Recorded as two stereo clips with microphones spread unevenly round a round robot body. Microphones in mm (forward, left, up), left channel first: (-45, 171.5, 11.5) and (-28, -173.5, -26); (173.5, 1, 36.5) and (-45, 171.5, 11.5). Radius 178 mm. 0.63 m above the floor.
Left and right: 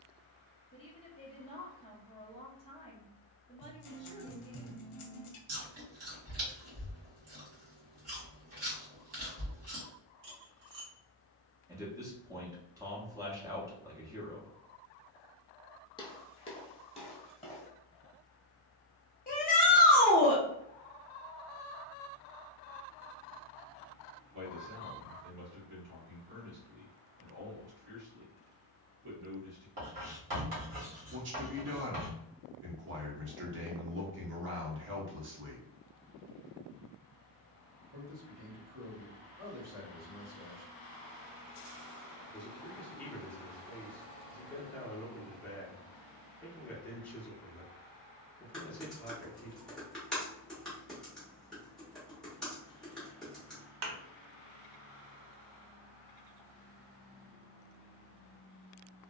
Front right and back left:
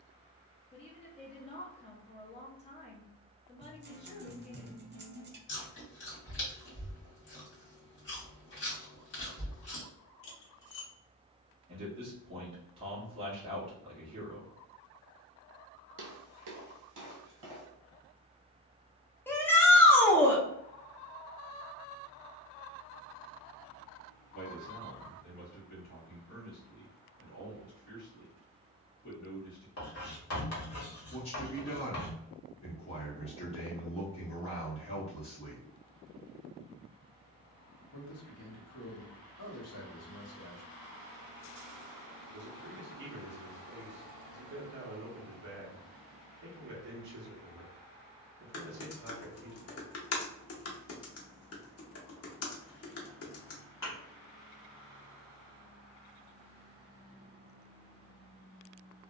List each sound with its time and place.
0.7 s a woman speaking: 20° left, 0.7 m
3.6 s a guitar: 85° left, 0.7 m
5.5 s chewing: 55° right, 1.4 m
10.2 s cutlery clinking: 25° right, 0.9 m
11.7 s a man speaking: 160° right, 0.8 m
16.0 s footsteps: 155° left, 0.7 m; by 17.7 s 160° left, 1.4 m
19.3 s a shout: 45° left, 0.6 m
24.3 s a man speaking: 80° right, 0.8 m
29.8 s writing: 35° right, 1.3 m
31.1 s a man speaking: 105° right, 0.8 m
37.9 s a man speaking: 35° right, 0.9 m
42.3 s a man speaking: 175° right, 0.8 m
48.5 s typing on a keyboard: 5° left, 0.8 m
53.8 s a thud: 115° right, 0.8 m